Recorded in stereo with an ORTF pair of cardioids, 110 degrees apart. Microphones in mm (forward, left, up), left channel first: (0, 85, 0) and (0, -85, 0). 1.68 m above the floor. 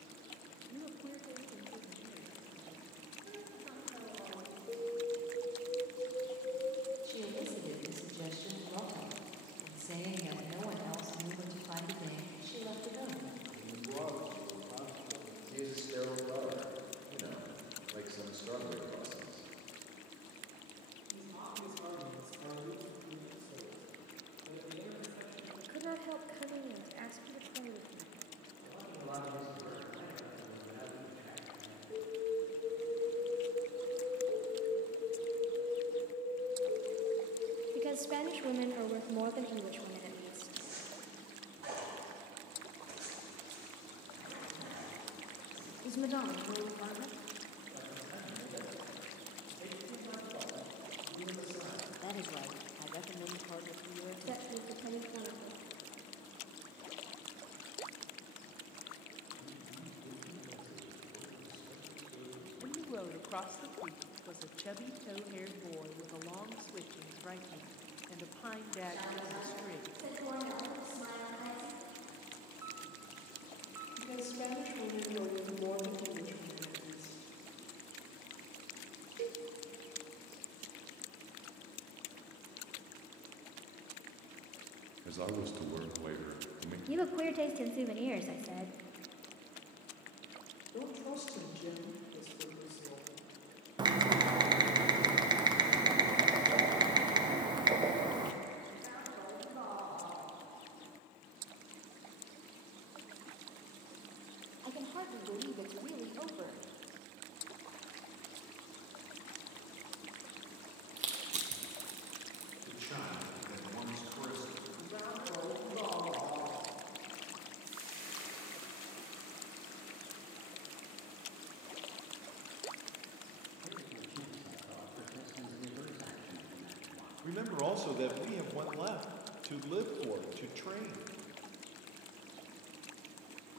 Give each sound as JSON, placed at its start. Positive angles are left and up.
{"t": 0.7, "sound": "a woman speaking", "azimuth_deg": -25, "distance_m": 0.8}
{"t": 3.2, "sound": "a woman speaking", "azimuth_deg": -30, "distance_m": 2.0}
{"t": 4.7, "sound": "an alarm", "azimuth_deg": 15, "distance_m": 1.1}
{"t": 7.0, "sound": "a woman speaking", "azimuth_deg": -20, "distance_m": 1.9}
{"t": 13.5, "sound": "a man speaking", "azimuth_deg": -35, "distance_m": 2.0}
{"t": 15.5, "sound": "a man speaking", "azimuth_deg": -25, "distance_m": 2.0}
{"t": 21.1, "sound": "a man speaking", "azimuth_deg": -45, "distance_m": 3.5}
{"t": 25.6, "sound": "a woman speaking", "azimuth_deg": -50, "distance_m": 0.7}
{"t": 28.6, "sound": "a man speaking", "azimuth_deg": -65, "distance_m": 2.5}
{"t": 31.9, "sound": "an alarm", "azimuth_deg": -40, "distance_m": 3.0}
{"t": 37.8, "sound": "a woman speaking", "azimuth_deg": -50, "distance_m": 0.6}
{"t": 40.5, "sound": "a zipper", "azimuth_deg": -70, "distance_m": 1.7}
{"t": 45.8, "sound": "a woman speaking", "azimuth_deg": 50, "distance_m": 0.9}
{"t": 47.7, "sound": "a man speaking", "azimuth_deg": -55, "distance_m": 2.5}
{"t": 52.0, "sound": "a woman speaking", "azimuth_deg": 30, "distance_m": 0.6}
{"t": 54.2, "sound": "a woman speaking", "azimuth_deg": -60, "distance_m": 0.7}
{"t": 59.4, "sound": "a man speaking", "azimuth_deg": -20, "distance_m": 2.0}
{"t": 62.6, "sound": "a woman speaking", "azimuth_deg": 5, "distance_m": 0.5}
{"t": 68.8, "sound": "a woman speaking", "azimuth_deg": -65, "distance_m": 1.7}
{"t": 72.6, "sound": "a camera shutter", "azimuth_deg": -15, "distance_m": 0.9}
{"t": 74.0, "sound": "a woman speaking", "azimuth_deg": 40, "distance_m": 1.5}
{"t": 79.2, "sound": "a cowbell", "azimuth_deg": -55, "distance_m": 0.9}
{"t": 85.0, "sound": "a man speaking", "azimuth_deg": -70, "distance_m": 0.8}
{"t": 86.9, "sound": "a woman speaking", "azimuth_deg": -5, "distance_m": 0.6}
{"t": 90.7, "sound": "a woman speaking", "azimuth_deg": 40, "distance_m": 1.7}
{"t": 93.8, "sound": "typing on a keyboard", "azimuth_deg": -25, "distance_m": 0.6}
{"t": 98.7, "sound": "a man speaking", "azimuth_deg": -60, "distance_m": 2.5}
{"t": 104.6, "sound": "a woman speaking", "azimuth_deg": -25, "distance_m": 0.7}
{"t": 111.0, "sound": "crushing", "azimuth_deg": -40, "distance_m": 0.7}
{"t": 112.7, "sound": "a man speaking", "azimuth_deg": -65, "distance_m": 2.0}
{"t": 114.8, "sound": "a man speaking", "azimuth_deg": 50, "distance_m": 1.9}
{"t": 117.6, "sound": "frying", "azimuth_deg": -55, "distance_m": 2.5}
{"t": 123.6, "sound": "a man speaking", "azimuth_deg": -55, "distance_m": 1.2}
{"t": 127.2, "sound": "a man speaking", "azimuth_deg": -40, "distance_m": 0.8}